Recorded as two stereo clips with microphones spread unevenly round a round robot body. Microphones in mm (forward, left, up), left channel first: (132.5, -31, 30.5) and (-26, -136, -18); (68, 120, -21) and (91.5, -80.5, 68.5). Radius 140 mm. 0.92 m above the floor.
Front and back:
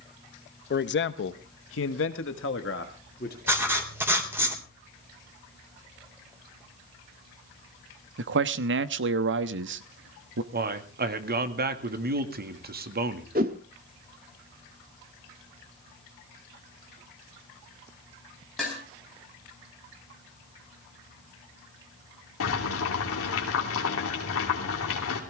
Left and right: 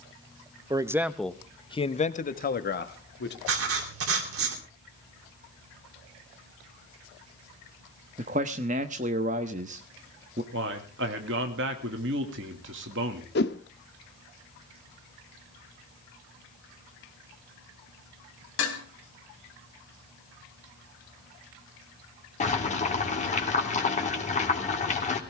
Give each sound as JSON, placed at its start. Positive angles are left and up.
{"t": 0.7, "sound": "a man speaking", "azimuth_deg": 0, "distance_m": 1.2}
{"t": 3.5, "sound": "writing", "azimuth_deg": -70, "distance_m": 3.5}
{"t": 8.2, "sound": "a man speaking", "azimuth_deg": -150, "distance_m": 1.0}
{"t": 10.5, "sound": "a man speaking", "azimuth_deg": -135, "distance_m": 1.9}
{"t": 13.3, "sound": "a whoosh", "azimuth_deg": 150, "distance_m": 0.9}
{"t": 18.6, "sound": "dishes clattering", "azimuth_deg": 120, "distance_m": 4.0}
{"t": 22.4, "sound": "boiling", "azimuth_deg": 50, "distance_m": 3.0}